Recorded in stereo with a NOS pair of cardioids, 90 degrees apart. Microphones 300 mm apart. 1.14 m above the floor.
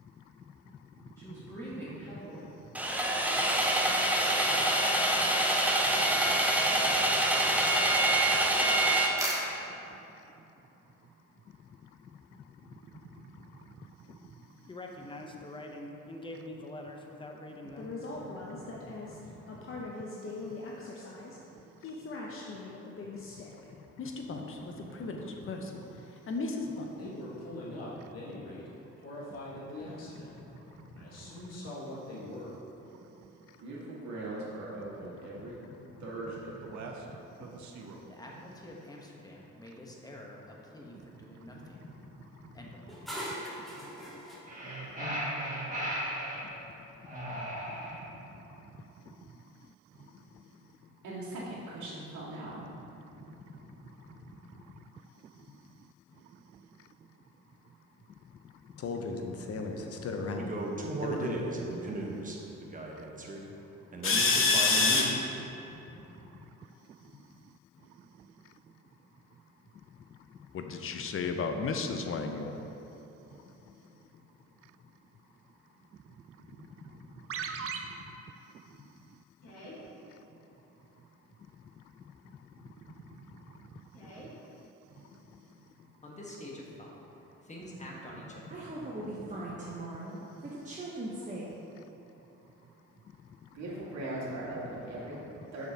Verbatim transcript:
She was breathing heavily. He recognized the writing and gave me the letters without reading them. The result was that as a part of his daily exercise, he thrashed me with a big stick. Mister Bunch was a privileged person, and Missus Bunch... They were pulling up, at any rate, horrified at the accident. I soon saw what they were. Beautiful grounds are open every Thursday. West of the SeaWorld. The Admiralty of Amsterdam made this error a plea for doing nothing. And... and a second cushion fell down. Soldiers and sailors stood around. You go two more days in the canoes, the guide answered, and then you can find me. What did she say about Missus Langmore? This stage of thought, things act on each other. I hope it will be fine tomorrow, for the children's sake. Beautiful grounds are open every third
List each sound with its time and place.
1.2 s a woman speaking: 10° left, 1.9 m
2.8 s sawing: 5° right, 0.6 m
9.2 s a camera shutter: 10° right, 1.3 m
14.7 s a man speaking: 15° left, 0.7 m
17.8 s a woman speaking: 45° left, 0.7 m
24.0 s a woman speaking: 45° left, 0.8 m
27.0 s a man speaking: 60° left, 2 m
33.6 s a man speaking: 65° right, 1.9 m
36.6 s a man speaking: 65° right, 0.9 m
38.1 s a man speaking: 10° left, 1.0 m
42.9 s dishes clattering: straight ahead, 1.4 m
44.5 s breathing: 25° right, 1.9 m
51.0 s a woman speaking: 70° right, 2.0 m
58.8 s a man speaking: 55° left, 0.8 m
60.4 s a man speaking: 25° right, 1.1 m
64.0 s a drill: 45° left, 0.9 m
70.5 s a man speaking: 45° left, 0.6 m
77.3 s a ringtone: 50° right, 0.5 m
79.4 s a woman speaking: 55° left, 1.6 m
83.9 s a woman speaking: 25° left, 2 m
86.0 s a man speaking: 25° left, 1.4 m
88.5 s a woman speaking: 25° right, 0.9 m
93.5 s a man speaking: 60° right, 2 m